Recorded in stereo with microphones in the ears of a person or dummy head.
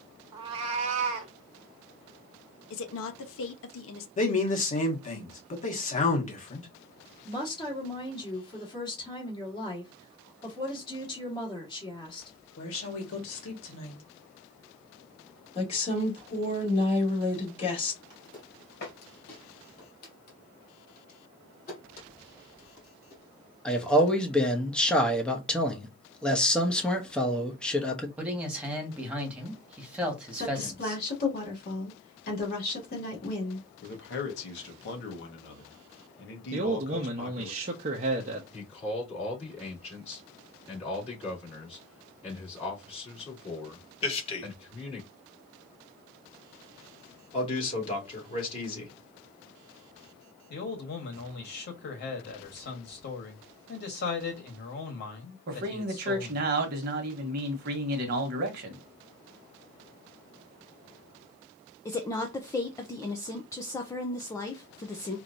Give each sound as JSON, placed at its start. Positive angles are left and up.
{"t": 0.3, "sound": "a cat meowing", "side_deg": -20, "distance_m": 0.6}
{"t": 2.7, "sound": "a woman speaking", "side_deg": 75, "distance_m": 1.1}
{"t": 4.2, "sound": "a man speaking", "side_deg": 35, "distance_m": 1.1}
{"t": 7.2, "sound": "a woman speaking", "side_deg": 25, "distance_m": 2.0}
{"t": 12.6, "sound": "a woman speaking", "side_deg": 75, "distance_m": 1.6}
{"t": 15.6, "sound": "a woman speaking", "side_deg": 35, "distance_m": 2.5}
{"t": 18.1, "sound": "footsteps", "side_deg": 40, "distance_m": 1.8}
{"t": 23.6, "sound": "a man speaking", "side_deg": 0, "distance_m": 0.9}
{"t": 28.2, "sound": "a man speaking", "side_deg": -10, "distance_m": 1.6}
{"t": 30.4, "sound": "a woman speaking", "side_deg": 50, "distance_m": 2.5}
{"t": 33.8, "sound": "a man speaking", "side_deg": 65, "distance_m": 1.2}
{"t": 36.5, "sound": "a man speaking", "side_deg": -45, "distance_m": 0.7}
{"t": 38.5, "sound": "a man speaking", "side_deg": 35, "distance_m": 3.0}
{"t": 44.0, "sound": "a man speaking", "side_deg": 30, "distance_m": 1.1}
{"t": 47.3, "sound": "a man speaking", "side_deg": 30, "distance_m": 3.0}
{"t": 50.5, "sound": "a man speaking", "side_deg": 50, "distance_m": 1.3}
{"t": 55.5, "sound": "a man speaking", "side_deg": -65, "distance_m": 1.2}
{"t": 61.9, "sound": "a woman speaking", "side_deg": 15, "distance_m": 0.6}